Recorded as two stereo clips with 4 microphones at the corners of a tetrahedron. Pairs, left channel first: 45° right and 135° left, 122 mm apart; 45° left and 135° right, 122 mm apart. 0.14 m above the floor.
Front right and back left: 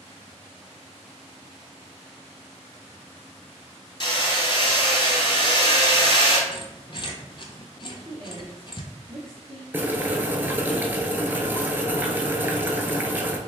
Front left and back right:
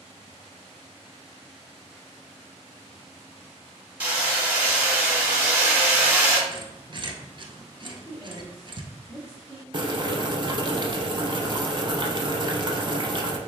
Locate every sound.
4.0 s hammering: 65° right, 1.3 m
6.5 s a squeak: 90° right, 0.6 m
7.8 s a woman speaking: 105° left, 1.4 m
9.7 s boiling: 165° right, 0.6 m